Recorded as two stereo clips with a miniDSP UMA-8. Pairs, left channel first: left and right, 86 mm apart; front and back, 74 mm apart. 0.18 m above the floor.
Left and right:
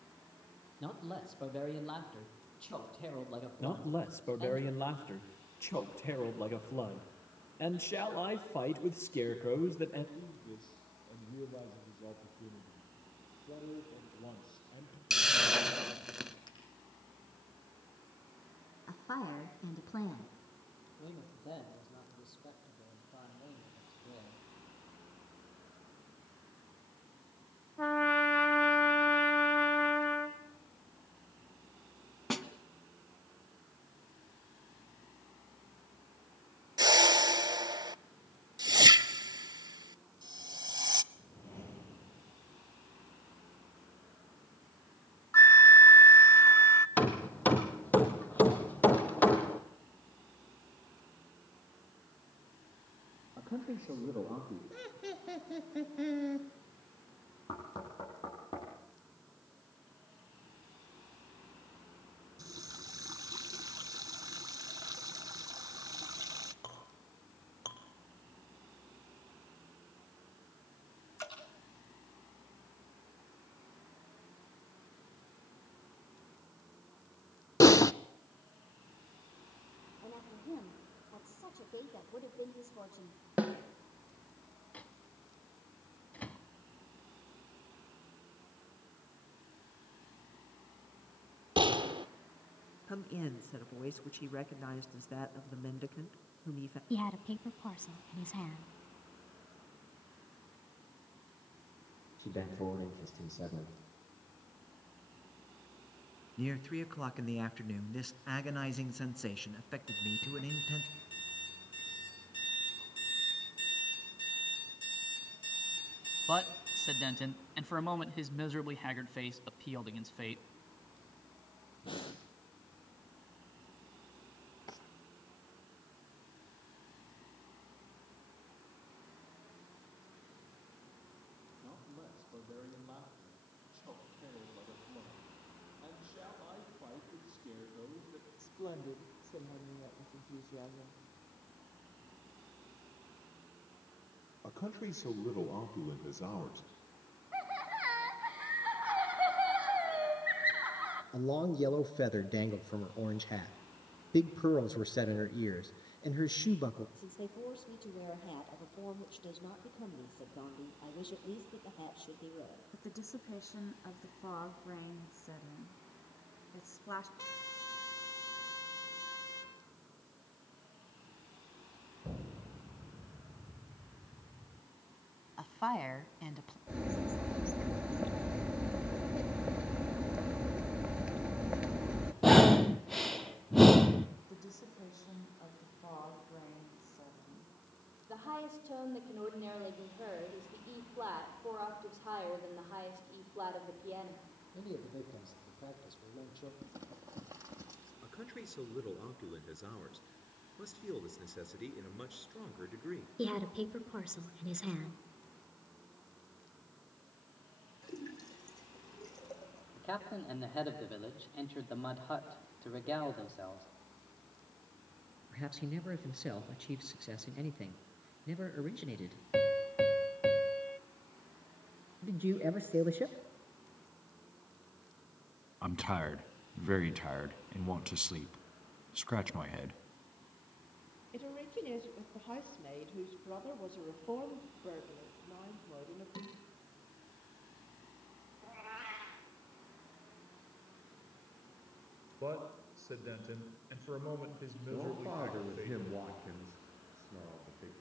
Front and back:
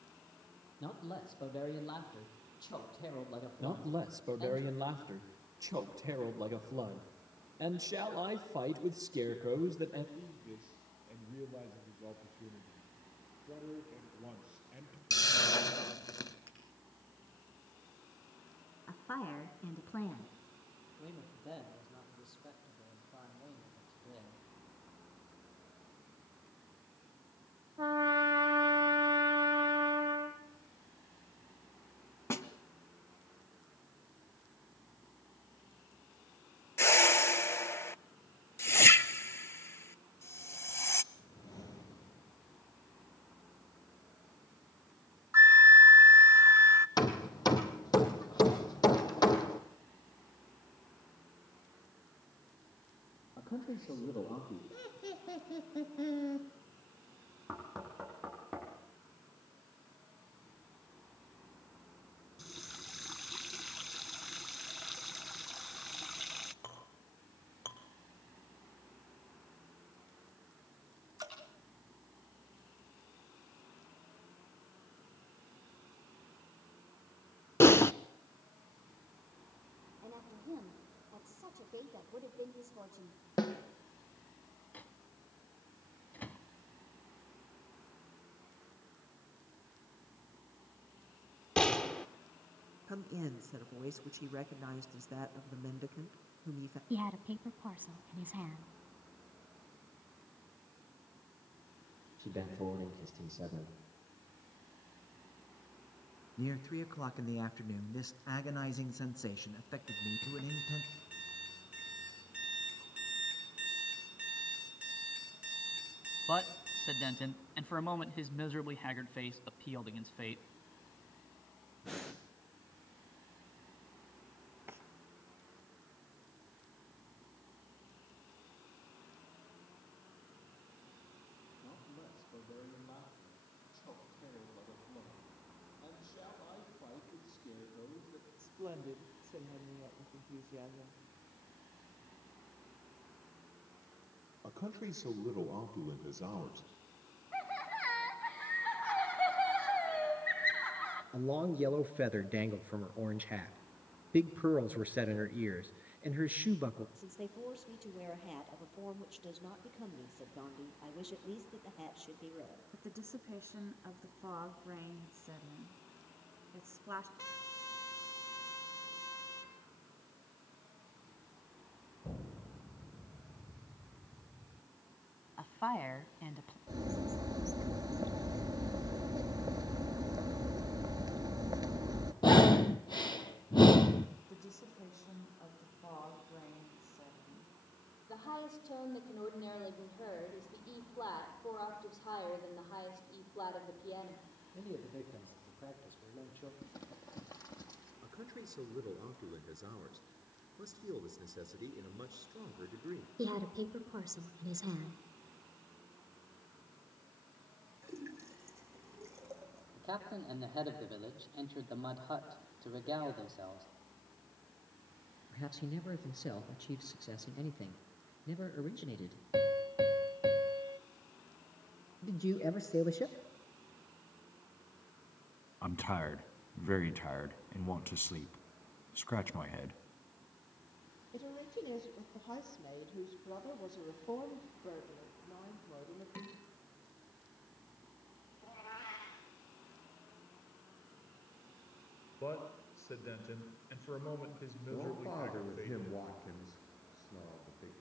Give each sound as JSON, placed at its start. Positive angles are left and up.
{"t": 0.8, "sound": "a man speaking", "azimuth_deg": 0, "distance_m": 7.5}
{"t": 3.6, "sound": "a man speaking", "azimuth_deg": 145, "distance_m": 3.5}
{"t": 10.2, "sound": "a man speaking", "azimuth_deg": 105, "distance_m": 4.0}
{"t": 15.1, "sound": "a hiss", "azimuth_deg": -10, "distance_m": 1.6}
{"t": 16.5, "sound": "a finger snap", "azimuth_deg": 120, "distance_m": 10.0}
{"t": 18.9, "sound": "a woman speaking", "azimuth_deg": 55, "distance_m": 2.5}
{"t": 21.0, "sound": "a man speaking", "azimuth_deg": 85, "distance_m": 6.5}
{"t": 27.8, "sound": "a trumpet", "azimuth_deg": 150, "distance_m": 7.5}
{"t": 32.3, "sound": "a snare drum", "azimuth_deg": 0, "distance_m": 1.9}
{"t": 36.8, "sound": "a whoosh", "azimuth_deg": -55, "distance_m": 0.6}
{"t": 41.1, "sound": "a whoosh", "azimuth_deg": 30, "distance_m": 3.5}
{"t": 45.3, "sound": "a flute", "azimuth_deg": 140, "distance_m": 0.7}
{"t": 47.0, "sound": "hammering", "azimuth_deg": 20, "distance_m": 3.0}
{"t": 53.4, "sound": "a man speaking", "azimuth_deg": -20, "distance_m": 6.0}
{"t": 54.7, "sound": "laughter", "azimuth_deg": 0, "distance_m": 3.5}
{"t": 57.5, "sound": "knocking", "azimuth_deg": 85, "distance_m": 7.0}
{"t": 62.4, "sound": "a running tap", "azimuth_deg": -90, "distance_m": 1.1}
{"t": 66.6, "sound": "a clink", "azimuth_deg": 50, "distance_m": 2.5}
{"t": 71.2, "sound": "dripping", "azimuth_deg": 145, "distance_m": 8.5}
{"t": 77.6, "sound": "typing on a keyboard", "azimuth_deg": 45, "distance_m": 0.6}
{"t": 80.0, "sound": "a woman speaking", "azimuth_deg": 135, "distance_m": 5.5}
{"t": 83.4, "sound": "a snare drum", "azimuth_deg": -20, "distance_m": 3.5}
{"t": 84.7, "sound": "a microwave", "azimuth_deg": 35, "distance_m": 1.0}
{"t": 91.6, "sound": "a gunshot", "azimuth_deg": -80, "distance_m": 1.8}
{"t": 92.9, "sound": "a woman speaking", "azimuth_deg": 150, "distance_m": 2.0}
{"t": 96.9, "sound": "a woman speaking", "azimuth_deg": 145, "distance_m": 1.1}
{"t": 102.2, "sound": "a man speaking", "azimuth_deg": 135, "distance_m": 4.5}
{"t": 106.4, "sound": "a man speaking", "azimuth_deg": 0, "distance_m": 1.8}
{"t": 109.9, "sound": "an alarm clock", "azimuth_deg": 105, "distance_m": 9.0}
{"t": 116.3, "sound": "a man speaking", "azimuth_deg": 0, "distance_m": 1.0}
{"t": 121.8, "sound": "breathing", "azimuth_deg": 85, "distance_m": 3.0}
{"t": 124.7, "sound": "a drawer", "azimuth_deg": 125, "distance_m": 2.5}
{"t": 131.6, "sound": "a man speaking", "azimuth_deg": -15, "distance_m": 8.5}
{"t": 138.4, "sound": "a woman speaking", "azimuth_deg": 125, "distance_m": 5.0}
{"t": 144.4, "sound": "a man speaking", "azimuth_deg": 135, "distance_m": 5.0}
{"t": 147.3, "sound": "laughter", "azimuth_deg": -40, "distance_m": 1.8}
{"t": 151.1, "sound": "a man speaking", "azimuth_deg": 115, "distance_m": 2.0}
{"t": 156.9, "sound": "a woman speaking", "azimuth_deg": 95, "distance_m": 5.0}
{"t": 162.7, "sound": "a woman speaking", "azimuth_deg": 135, "distance_m": 2.0}
{"t": 167.2, "sound": "a trumpet", "azimuth_deg": 40, "distance_m": 3.0}
{"t": 172.0, "sound": "an explosion", "azimuth_deg": -35, "distance_m": 5.5}
{"t": 175.4, "sound": "a woman speaking", "azimuth_deg": 20, "distance_m": 1.1}
{"t": 176.7, "sound": "a bird", "azimuth_deg": -165, "distance_m": 2.0}
{"t": 182.2, "sound": "breathing", "azimuth_deg": 0, "distance_m": 1.6}
{"t": 184.2, "sound": "a woman speaking", "azimuth_deg": 45, "distance_m": 9.0}
{"t": 188.1, "sound": "a woman speaking", "azimuth_deg": -25, "distance_m": 7.5}
{"t": 194.5, "sound": "a man speaking", "azimuth_deg": 65, "distance_m": 7.5}
{"t": 196.6, "sound": "crumpling", "azimuth_deg": -40, "distance_m": 3.0}
{"t": 198.0, "sound": "a man speaking", "azimuth_deg": -175, "distance_m": 3.0}
{"t": 203.2, "sound": "a woman speaking", "azimuth_deg": -170, "distance_m": 2.5}
{"t": 207.8, "sound": "a splash", "azimuth_deg": 130, "distance_m": 4.5}
{"t": 209.8, "sound": "a man speaking", "azimuth_deg": 160, "distance_m": 5.5}
{"t": 215.3, "sound": "a man speaking", "azimuth_deg": -10, "distance_m": 3.0}
{"t": 219.3, "sound": "a piano", "azimuth_deg": 165, "distance_m": 1.1}
{"t": 222.0, "sound": "a man speaking", "azimuth_deg": -30, "distance_m": 2.0}
{"t": 225.6, "sound": "a man speaking", "azimuth_deg": -20, "distance_m": 1.3}
{"t": 231.1, "sound": "a woman speaking", "azimuth_deg": 15, "distance_m": 5.0}
{"t": 236.2, "sound": "dishes clattering", "azimuth_deg": 55, "distance_m": 8.5}
{"t": 238.4, "sound": "a cat meowing", "azimuth_deg": -10, "distance_m": 7.5}
{"t": 242.2, "sound": "a man speaking", "azimuth_deg": -45, "distance_m": 4.0}
{"t": 244.7, "sound": "a man speaking", "azimuth_deg": -35, "distance_m": 9.5}